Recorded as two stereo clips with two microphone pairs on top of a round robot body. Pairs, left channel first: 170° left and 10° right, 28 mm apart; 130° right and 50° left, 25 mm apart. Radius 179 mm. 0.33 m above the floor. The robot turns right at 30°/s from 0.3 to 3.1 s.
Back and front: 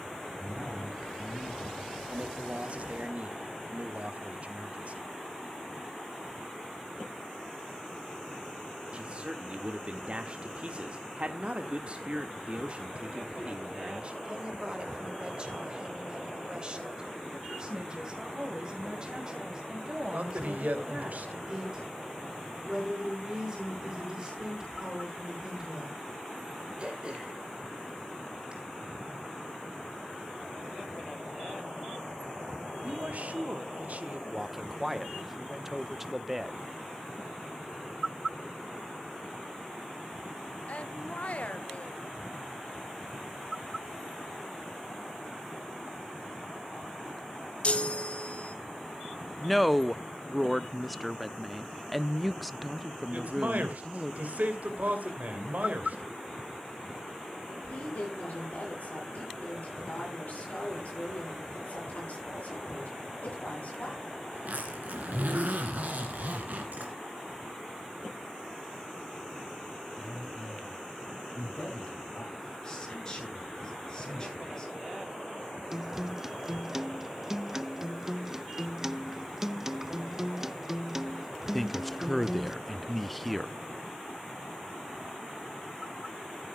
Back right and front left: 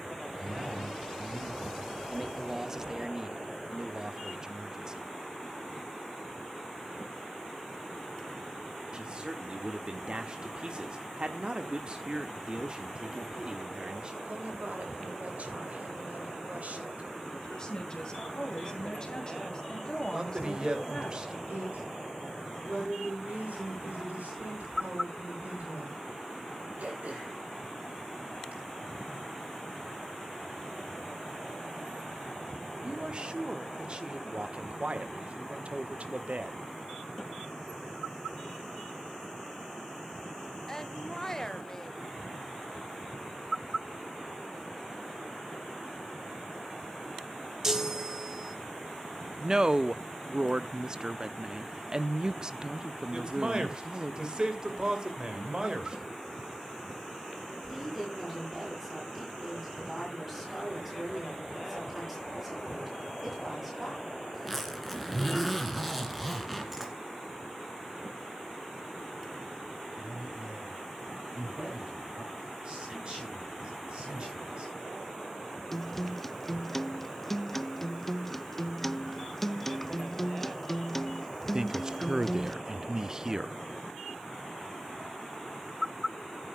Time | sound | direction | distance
0.4 | a man speaking | 50° left | 6 m
2.1 | a man speaking | 35° right | 1.3 m
8.9 | a man speaking | 20° left | 1.6 m
14.2 | a woman speaking | 45° left | 3.5 m
17.3 | a woman speaking | 70° right | 3 m
20.1 | a man speaking | straight ahead | 3 m
21.5 | a woman speaking | 55° left | 5.5 m
26.8 | throat clearing | 45° left | 5.5 m
32.8 | a woman speaking | 10° left | 1.5 m
34.3 | a man speaking | 70° left | 1.3 m
40.7 | a woman speaking | 175° left | 1.3 m
47.6 | a chime | 125° left | 1.7 m
49.4 | a woman speaking | 90° left | 0.9 m
53.1 | a man speaking | straight ahead | 3 m
57.5 | a woman speaking | 135° left | 10 m
64.3 | a zipper | 35° right | 2 m
70.0 | a man speaking | 105° left | 8 m
75.7 | a guitar | 80° right | 0.5 m
81.5 | a man speaking | 95° left | 0.8 m